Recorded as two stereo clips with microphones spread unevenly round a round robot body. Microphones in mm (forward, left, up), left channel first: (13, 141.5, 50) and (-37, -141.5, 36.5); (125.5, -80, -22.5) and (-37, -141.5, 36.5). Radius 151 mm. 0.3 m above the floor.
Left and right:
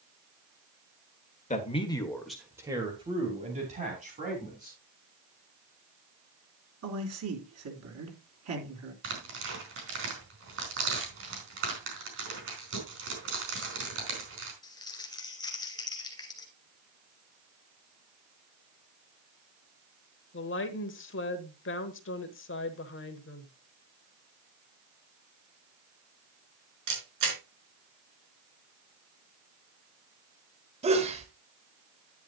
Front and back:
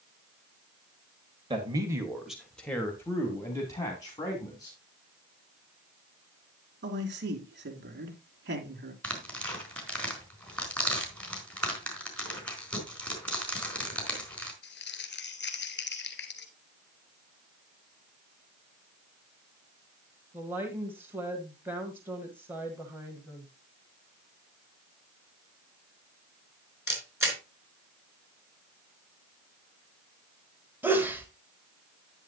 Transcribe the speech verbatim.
That meteors tear through and detach fragments. Oh, I see, said Bird, handing her a cup. The lightened sled bounced on its side behind them.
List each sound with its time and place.
1.5 s a man speaking: 120° left, 1.4 m; by 4.8 s 40° right, 4 m
6.8 s a man speaking: 135° right, 3.5 m
9.0 s tearing paper: 55° right, 4 m
14.6 s crumpling: 5° left, 1.3 m
20.3 s a woman speaking: 105° left, 1.2 m
26.9 s a camera shutter: 75° right, 5 m
30.8 s a sneeze: 60° right, 1.3 m